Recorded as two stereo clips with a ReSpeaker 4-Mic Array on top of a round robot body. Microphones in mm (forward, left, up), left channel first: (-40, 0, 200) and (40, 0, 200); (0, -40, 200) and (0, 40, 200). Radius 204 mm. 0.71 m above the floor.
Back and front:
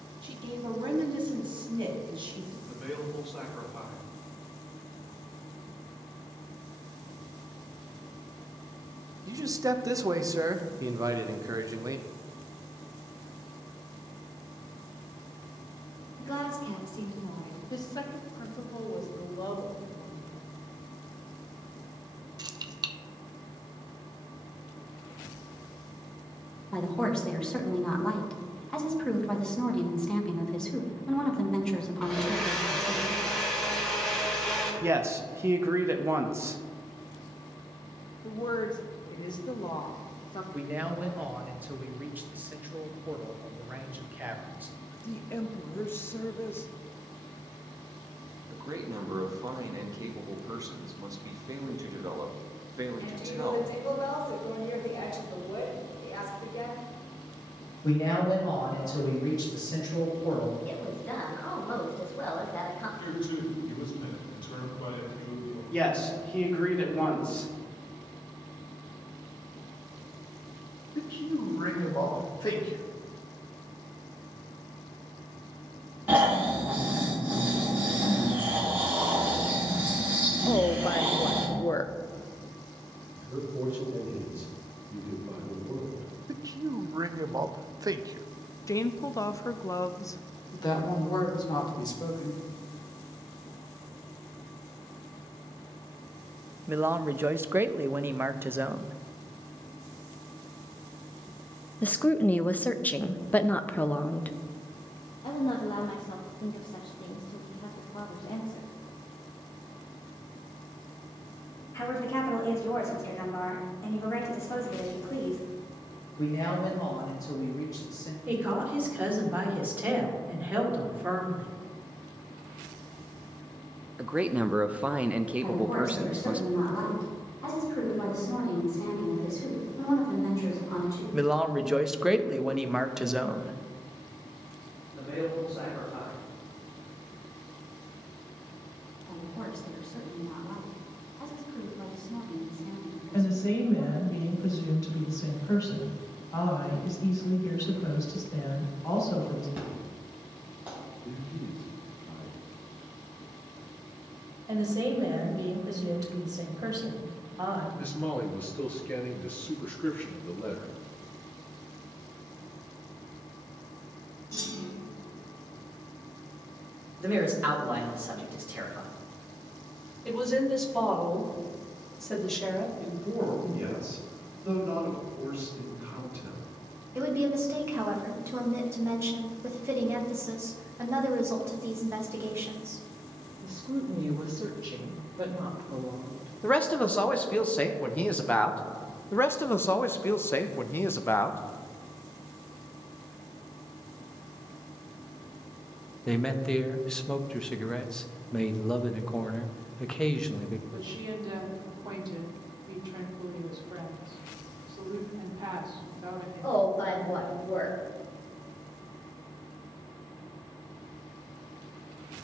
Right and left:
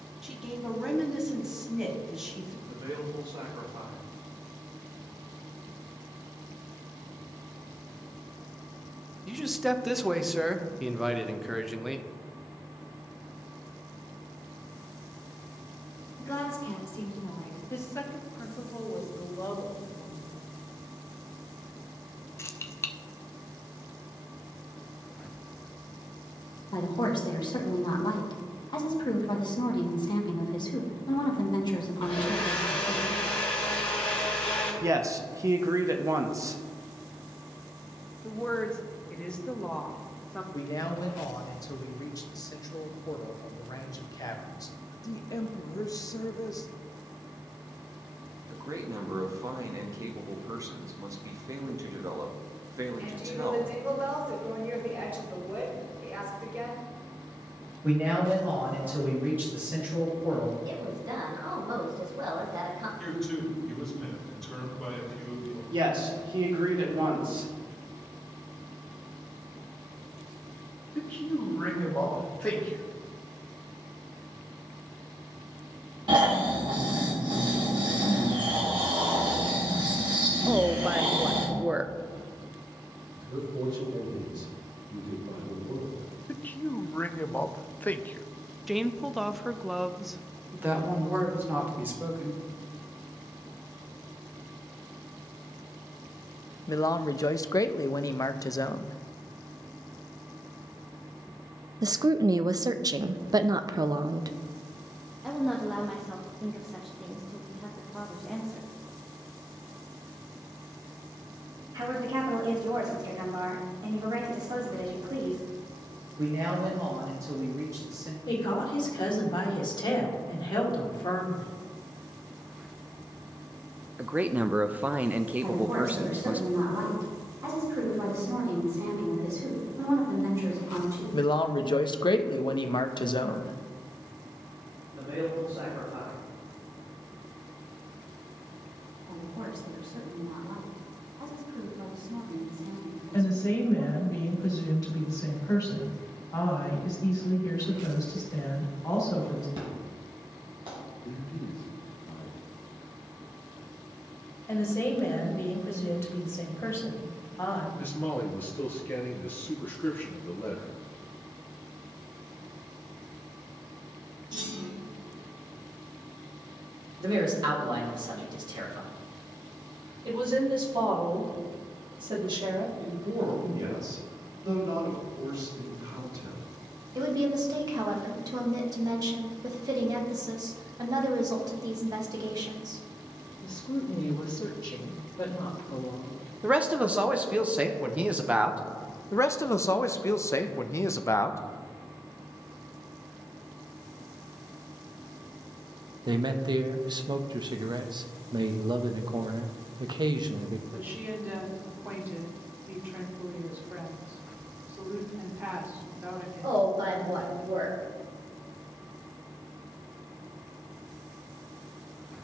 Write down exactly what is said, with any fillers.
She gave a reminiscent sniff as she... Available sacrifice. You just step this way, sir, he invited encouragingly. The goddess cat seemed annoyed. His second principle was the love of the woman. By the horse, they are certainly not light, as is proved by the snorting and stamping of his hoof when one of them ventures upon the surface. Yes, he agreed at once. The words, "It is the law." We now went on until we reached the central portal of the range of caverns. The Emperor's service. A great number of fine and capable persons must be failing to develop, failing and to tell. And the jingle bells that go near the edge of the wood? They asked again. We now went on until we reached the central portal. It was done almost as well as that accomplished. Here too, he was met and turned by a few of you. Yes, he agreed at once. Did you ring him off? Thank you. Oh, by what work? Her fortune and his. You did by the work. Did you ring him up? Thank you. Jane pulled off her gloves. That one word was not to be spoken. Milan rejoiced greatly when he marked his own. The scrutiny was searching, but not prolonged. I will not allow myself to think of such things till we have the father's answer. However, the capital is yours, Mister Dunbar, and you have a right to dispose of it as you please. We now went on until we reached the center. He caught his cousin by his tail and held him firmly. A great number of fine and capable persons must... As is proved by the snorting and stamping of his hoof when one of them ventures upon a tube. Milan rejoiced greatly when he marked his own. Available sacrifice. On the horse, they are certainly not like, as is proved by the snorting and stamping of his hoof. And the same man being presumed to be the same person, I is easily here supposed to stand also for the same. And the same man being presumed to be the same person, I. Miss Molly was still scanning the superscription of the letter. The merest outline of the subject is terrifying. It was in this bottle, said the sheriff. In form, yes, though not, of course, in content. It would be a mistake, however, to omit to mention, with fitting emphasis, another result of these investigations. The scrutiny was searching, but not prolonged. The rest of us always feel safe when he is about. The rest of us always feel safe when he is about. They met there, smoked their cigarettes, made love in a corner, occasionally they... But she and them acquainted, be tranquilly as friends. Salute and pass without a hint. Oh, by what work?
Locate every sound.
0.2 s a woman speaking: 5° left, 1.8 m
2.7 s a man speaking: 90° left, 2.5 m
9.3 s a man speaking: 5° left, 0.9 m
16.2 s a woman speaking: 145° right, 2.5 m
17.7 s a woman speaking: 145° right, 1.3 m
22.4 s keys jangling: 30° right, 0.5 m
26.7 s a woman speaking: 100° right, 1.6 m
32.0 s a blender: 95° right, 1.2 m
34.8 s a man speaking: 50° left, 0.8 m
38.2 s a woman speaking: 165° right, 1.1 m
40.5 s a man speaking: 65° right, 1.4 m
44.9 s a woman speaking: 125° right, 1.0 m
48.5 s a man speaking: 45° left, 1.2 m
53.0 s a woman speaking: 160° left, 3.5 m
57.8 s a man speaking: 155° left, 2.0 m
60.6 s a woman speaking: 120° left, 1.6 m
63.0 s a man speaking: 175° right, 2.5 m
65.7 s a man speaking: 105° left, 2 m
71.0 s a man speaking: 165° right, 1.9 m
76.1 s snoring: 70° left, 2 m
80.5 s a woman speaking: 160° left, 0.6 m
83.2 s a man speaking: 70° left, 3.5 m
86.3 s a man speaking: 25° right, 0.6 m
88.7 s a woman speaking: 175° left, 0.6 m
90.5 s a woman speaking: 155° left, 1.7 m
96.7 s a man speaking: 55° right, 0.6 m
101.8 s a woman speaking: 115° left, 0.6 m
105.2 s a woman speaking: straight behind, 1.0 m
111.7 s a woman speaking: 125° left, 1.7 m
116.2 s a man speaking: 140° left, 1.4 m
118.3 s a woman speaking: 65° right, 2 m
124.0 s a man speaking: 50° left, 0.6 m
125.4 s a woman speaking: 135° left, 4 m
131.1 s a man speaking: 85° right, 0.8 m
134.9 s a man speaking: 105° left, 3 m
139.1 s a woman speaking: 105° left, 3 m
143.1 s a woman speaking: 135° right, 3 m
149.6 s an explosion: 70° left, 1.8 m
151.0 s a man speaking: 110° right, 1.7 m
154.5 s a woman speaking: 35° right, 2 m
157.8 s a man speaking: 135° right, 1.2 m
164.3 s a clunk: 125° left, 1.3 m
167.0 s a man speaking: 65° left, 2.5 m
170.1 s a woman speaking: 95° left, 2 m
172.8 s a man speaking: 65° left, 3.5 m
176.9 s a woman speaking: 55° left, 1.7 m
183.4 s a woman speaking: 45° right, 1.2 m
186.4 s a man speaking: 135° left, 1.1 m
189.1 s a man speaking: 130° right, 0.7 m
196.1 s a man speaking: 100° left, 0.9 m
200.7 s a woman speaking: 25° left, 1.7 m
206.4 s a woman speaking: 125° left, 2.5 m